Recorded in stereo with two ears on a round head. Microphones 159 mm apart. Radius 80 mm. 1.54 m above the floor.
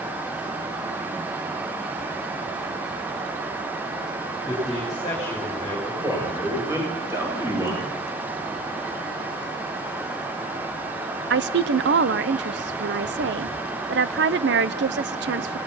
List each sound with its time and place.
4.5 s a man speaking: 25° left (ahead or behind), 4.5 m
6.0 s a man speaking: 15° right (ahead or behind), 9.5 m
11.3 s a woman speaking: 65° right (ahead or behind), 0.9 m